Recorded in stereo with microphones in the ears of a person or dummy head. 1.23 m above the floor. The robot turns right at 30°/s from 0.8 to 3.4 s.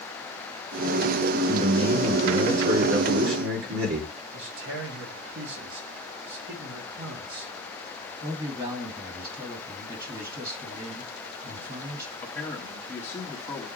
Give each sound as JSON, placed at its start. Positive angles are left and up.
{"t": 1.5, "sound": "a man speaking", "azimuth_deg": -150, "distance_m": 2.5}
{"t": 4.3, "sound": "a man speaking", "side_deg": -75, "distance_m": 3.5}
{"t": 8.2, "sound": "a man speaking", "side_deg": -30, "distance_m": 2.0}
{"t": 12.2, "sound": "a man speaking", "side_deg": 10, "distance_m": 2.0}